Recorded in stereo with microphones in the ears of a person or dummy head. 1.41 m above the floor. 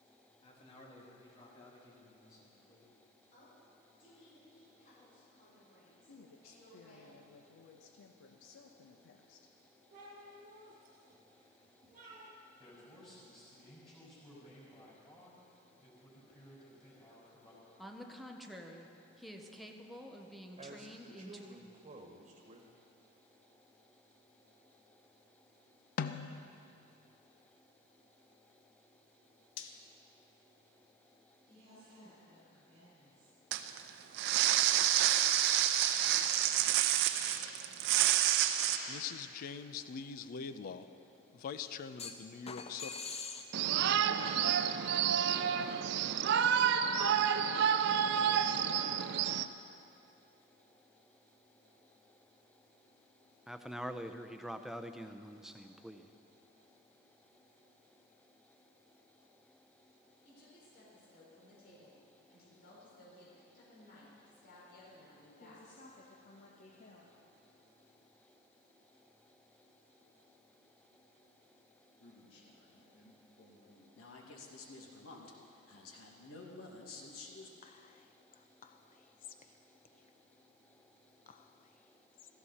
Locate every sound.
0.4 s a man speaking: 35° left (ahead or behind), 2.5 m; by 3.0 s 20° left (ahead or behind), 5.5 m
3.3 s a woman speaking: 45° left (ahead or behind), 6 m
6.1 s a woman speaking: 75° left (ahead or behind), 1.0 m
9.9 s a cat meowing: 50° right (ahead or behind), 3.5 m
12.6 s a man speaking: 25° left (ahead or behind), 4.5 m
17.8 s a woman speaking: centre (ahead or behind), 1.2 m
20.6 s a man speaking: 30° right (ahead or behind), 1.3 m
26.0 s a snare drum: 50° left (ahead or behind), 0.6 m
29.6 s frying: 80° left, 1.1 m
31.4 s a woman speaking: 40° right (ahead or behind), 6.5 m
33.5 s crumpling: 65° right (ahead or behind), 0.6 m
38.9 s a man speaking: 50° left (ahead or behind), 0.6 m
42.0 s a clunk: 35° left (ahead or behind), 0.6 m
43.5 s a shout: 65° right (ahead or behind), 0.7 m
53.5 s a man speaking: centre (ahead or behind), 0.5 m
60.2 s a woman speaking: 55° left (ahead or behind), 4.5 m
65.4 s a woman speaking: 40° left (ahead or behind), 1.6 m
72.0 s a man speaking: 75° left (ahead or behind), 3.5 m
74.0 s a man speaking: 80° left, 2 m
77.6 s whispering: 45° left (ahead or behind), 0.8 m